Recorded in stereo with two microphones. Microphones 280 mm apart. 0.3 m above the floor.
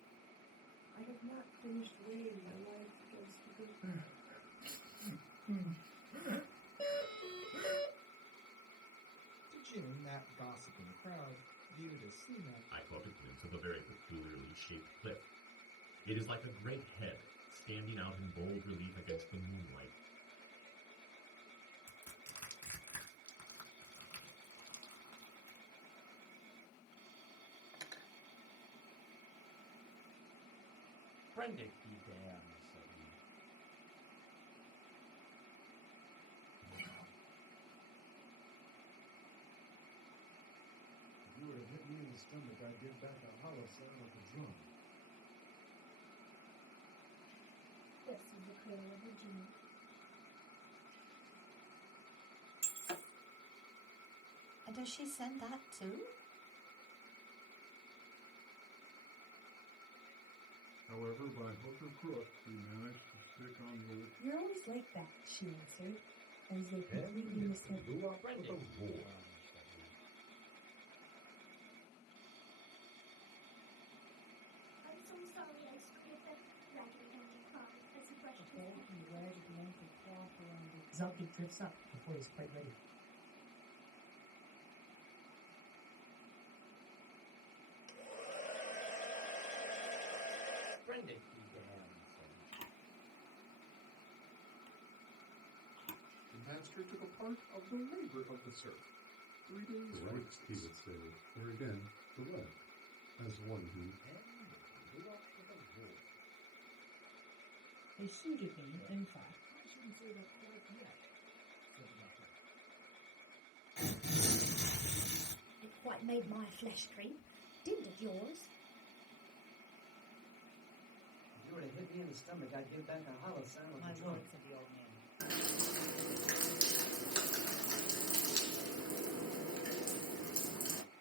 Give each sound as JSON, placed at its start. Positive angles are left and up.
{"t": 0.9, "sound": "a woman speaking", "side_deg": -30, "distance_m": 1.7}
{"t": 3.8, "sound": "crying", "side_deg": -30, "distance_m": 0.9}
{"t": 6.8, "sound": "a doorbell", "side_deg": 20, "distance_m": 1.7}
{"t": 9.5, "sound": "a man speaking", "side_deg": 25, "distance_m": 1.2}
{"t": 12.7, "sound": "a man speaking", "side_deg": 50, "distance_m": 2.5}
{"t": 19.1, "sound": "a cowbell", "side_deg": -30, "distance_m": 1.5}
{"t": 21.9, "sound": "crushing", "side_deg": -65, "distance_m": 1.7}
{"t": 27.7, "sound": "cutlery clinking", "side_deg": -15, "distance_m": 0.5}
{"t": 31.4, "sound": "a man speaking", "side_deg": 0, "distance_m": 1.4}
{"t": 36.6, "sound": "a guitar", "side_deg": -35, "distance_m": 2.0}
{"t": 41.2, "sound": "a man speaking", "side_deg": 30, "distance_m": 1.2}
{"t": 48.0, "sound": "a woman speaking", "side_deg": 5, "distance_m": 1.8}
{"t": 52.6, "sound": "breaking glass", "side_deg": -40, "distance_m": 1.4}
{"t": 54.7, "sound": "a woman speaking", "side_deg": 0, "distance_m": 1.3}
{"t": 60.9, "sound": "a man speaking", "side_deg": 5, "distance_m": 2.0}
{"t": 64.2, "sound": "a woman speaking", "side_deg": 30, "distance_m": 1.6}
{"t": 66.9, "sound": "a man speaking", "side_deg": -15, "distance_m": 1.4}
{"t": 68.2, "sound": "a man speaking", "side_deg": 20, "distance_m": 1.4}
{"t": 74.8, "sound": "a woman speaking", "side_deg": 40, "distance_m": 1.6}
{"t": 78.4, "sound": "a woman speaking", "side_deg": 20, "distance_m": 1.2}
{"t": 80.9, "sound": "a man speaking", "side_deg": -25, "distance_m": 2.0}
{"t": 87.9, "sound": "a hair dryer", "side_deg": 30, "distance_m": 0.7}
{"t": 90.9, "sound": "a man speaking", "side_deg": -35, "distance_m": 1.2}
{"t": 92.5, "sound": "a camera shutter", "side_deg": 20, "distance_m": 0.9}
{"t": 96.3, "sound": "a man speaking", "side_deg": 35, "distance_m": 1.9}
{"t": 99.9, "sound": "a man speaking", "side_deg": 45, "distance_m": 1.7}
{"t": 104.0, "sound": "a man speaking", "side_deg": 50, "distance_m": 1.4}
{"t": 108.0, "sound": "a woman speaking", "side_deg": 25, "distance_m": 1.4}
{"t": 109.5, "sound": "a man speaking", "side_deg": 20, "distance_m": 2.5}
{"t": 113.8, "sound": "tearing paper", "side_deg": 35, "distance_m": 0.8}
{"t": 115.6, "sound": "a woman speaking", "side_deg": 25, "distance_m": 1.0}
{"t": 121.3, "sound": "a man speaking", "side_deg": 20, "distance_m": 2.0}
{"t": 123.8, "sound": "a woman speaking", "side_deg": 25, "distance_m": 0.9}
{"t": 125.2, "sound": "dripping", "side_deg": -55, "distance_m": 1.1}